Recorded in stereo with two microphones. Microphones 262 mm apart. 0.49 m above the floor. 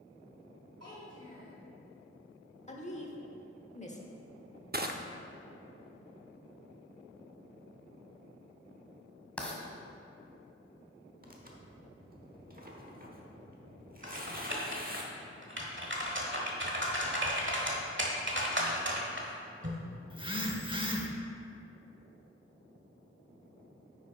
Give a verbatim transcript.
I believe, miss.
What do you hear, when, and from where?
0.8 s a child speaking: 75° right (ahead or behind), 3 m
2.7 s a woman speaking: 25° left (ahead or behind), 1.1 m
4.7 s crushing: 35° right (ahead or behind), 0.6 m
9.4 s writing: 5° left (ahead or behind), 1.3 m
11.2 s tearing paper: 35° right (ahead or behind), 1.0 m
14.0 s typing on a keyboard: 45° right (ahead or behind), 1.3 m
20.1 s a phone buzzing: 20° right (ahead or behind), 0.7 m